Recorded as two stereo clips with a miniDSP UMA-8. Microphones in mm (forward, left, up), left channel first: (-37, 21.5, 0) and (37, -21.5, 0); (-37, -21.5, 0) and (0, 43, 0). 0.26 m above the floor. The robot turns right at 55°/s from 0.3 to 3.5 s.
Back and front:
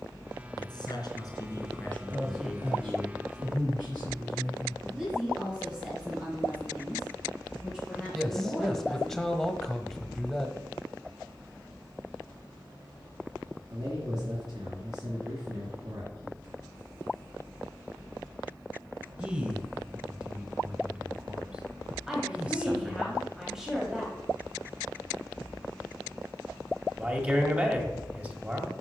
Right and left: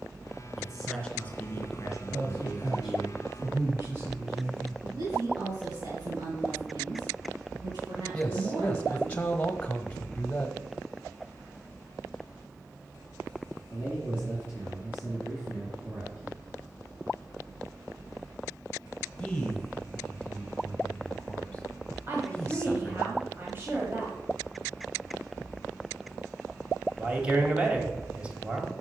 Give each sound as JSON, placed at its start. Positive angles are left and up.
{"t": 0.6, "sound": "a man speaking", "azimuth_deg": 145, "distance_m": 2.5}
{"t": 2.1, "sound": "a man speaking", "azimuth_deg": -75, "distance_m": 4.5}
{"t": 4.8, "sound": "a woman speaking", "azimuth_deg": 55, "distance_m": 5.0}
{"t": 8.1, "sound": "a man speaking", "azimuth_deg": -125, "distance_m": 1.0}
{"t": 13.7, "sound": "a man speaking", "azimuth_deg": 5, "distance_m": 2.5}
{"t": 19.2, "sound": "a man speaking", "azimuth_deg": -75, "distance_m": 1.5}
{"t": 22.1, "sound": "a woman speaking", "azimuth_deg": 50, "distance_m": 1.7}
{"t": 27.0, "sound": "a man speaking", "azimuth_deg": 10, "distance_m": 1.5}